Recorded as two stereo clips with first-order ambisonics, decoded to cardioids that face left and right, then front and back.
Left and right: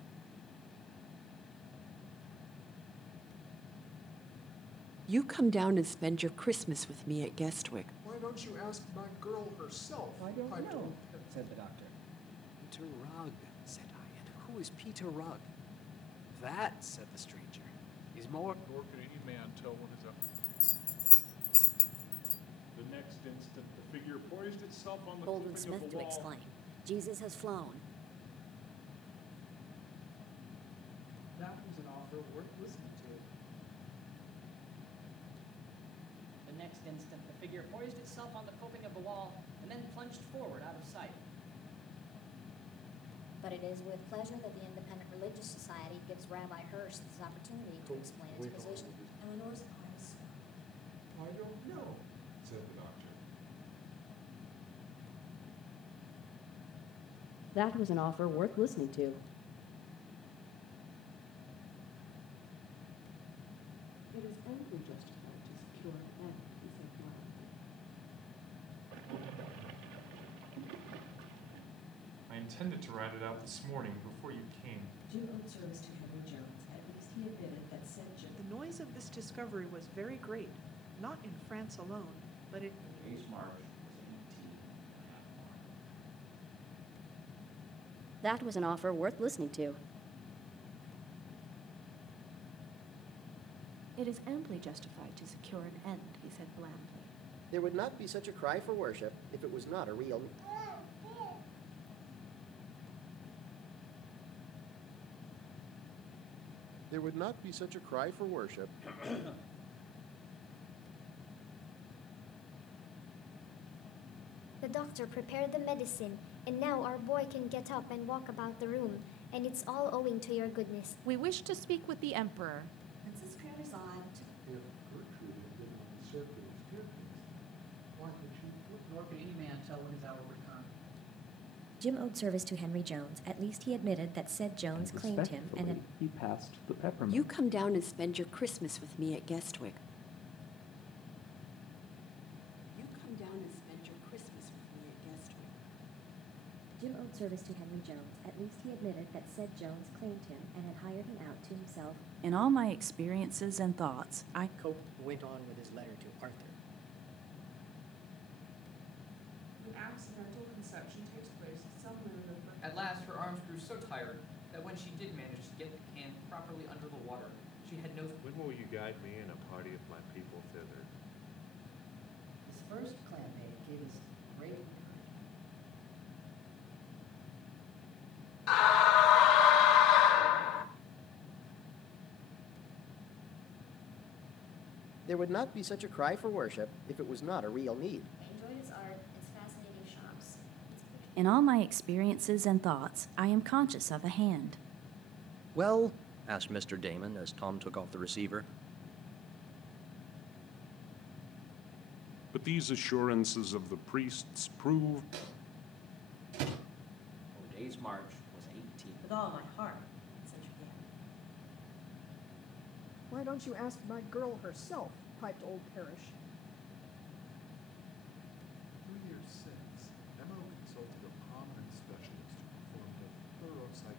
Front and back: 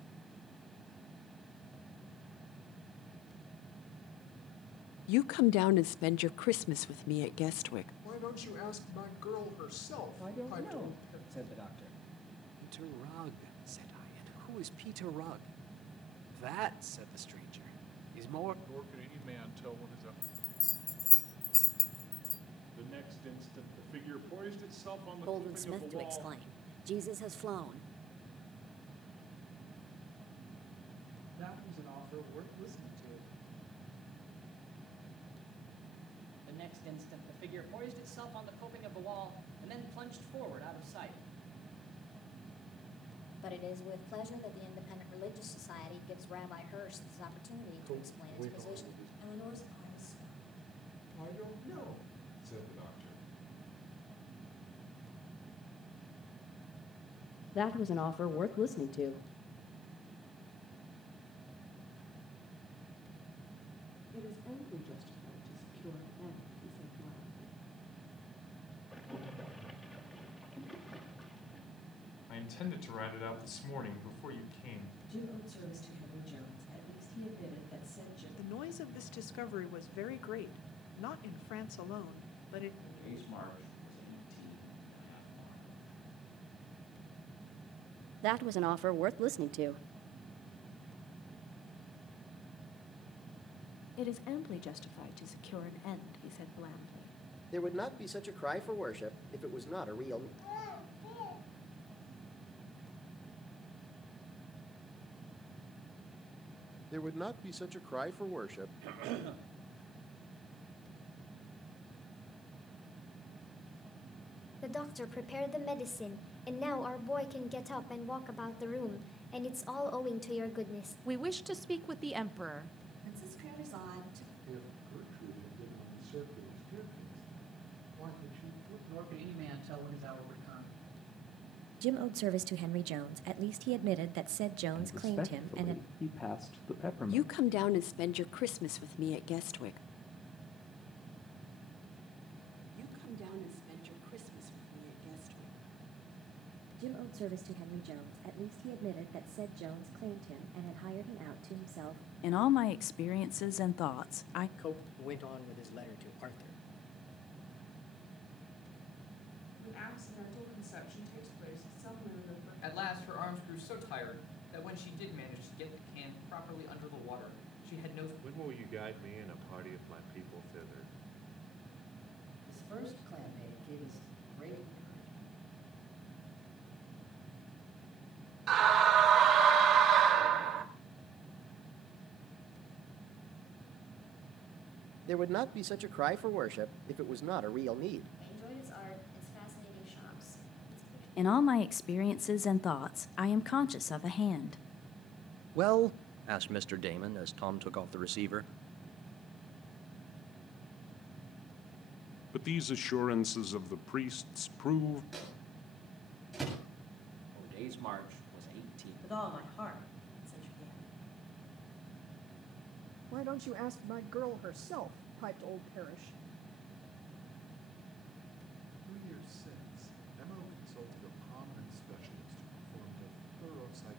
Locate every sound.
5.1 s a woman speaking: 10° right, 0.5 m
8.0 s a woman speaking: 20° left, 3.5 m
10.2 s a man speaking: 90° right, 1.6 m
12.6 s a man speaking: 150° left, 1.0 m
18.6 s a man speaking: 105° left, 2.0 m
20.2 s a bell: 65° left, 1.1 m
22.8 s a man speaking: 120° left, 3 m
25.3 s a woman speaking: 135° right, 0.8 m
31.4 s a woman speaking: 135° left, 4 m
36.5 s a man speaking: 145° right, 3 m
43.4 s a woman speaking: 50° left, 3 m
47.8 s a man speaking: 165° right, 3 m
49.2 s a woman speaking: 50° left, 8 m
51.1 s a man speaking: 70° right, 9 m
57.5 s a woman speaking: 60° left, 0.9 m
64.1 s a woman speaking: 85° left, 2.5 m
68.9 s a splash: 85° right, 2.5 m
72.3 s a man speaking: 50° right, 4.5 m
75.1 s a woman speaking: 70° left, 6.5 m
78.4 s a woman speaking: 15° right, 1.5 m
82.8 s a man speaking: 30° right, 7 m
88.2 s a woman speaking: 165° right, 0.7 m
94.0 s a woman speaking: 40° right, 1.4 m
97.5 s a man speaking: 85° right, 1.4 m
100.4 s a child speaking: 45° right, 6.5 m
106.9 s a man speaking: 95° right, 0.6 m
108.8 s a cough: 165° left, 3 m
114.6 s a woman speaking: 80° left, 1.6 m
121.0 s a woman speaking: 95° right, 0.8 m
123.0 s a woman speaking: 130° right, 8 m
124.5 s a man speaking: 130° right, 3.5 m
128.9 s a man speaking: 145° right, 7 m
131.8 s a woman speaking: 155° right, 1.0 m
134.8 s a man speaking: 75° left, 1.0 m
137.1 s a woman speaking: 20° left, 0.8 m
142.7 s a woman speaking: 125° left, 4.5 m
146.8 s a woman speaking: 140° right, 1.3 m
152.2 s a woman speaking: 35° right, 0.7 m
154.6 s a man speaking: 55° right, 1.6 m
159.6 s a woman speaking: 55° right, 9 m
162.6 s a man speaking: 10° left, 4 m
168.2 s a man speaking: 125° left, 3 m
172.5 s a man speaking: 105° right, 8 m
178.5 s a scream: 125° left, 3 m
185.1 s a man speaking: 150° left, 0.8 m
188.2 s a woman speaking: 65° left, 7 m
191.2 s a woman speaking: 65° right, 0.8 m
195.6 s a man speaking: 155° right, 0.6 m
202.3 s a man speaking: 55° left, 0.7 m
205.1 s a microwave: 95° right, 8.5 m
207.3 s a man speaking: 175° right, 3 m
209.0 s a woman speaking: 75° left, 5.5 m
213.1 s a woman speaking: 150° left, 0.8 m
218.8 s a man speaking: 125° left, 4.5 m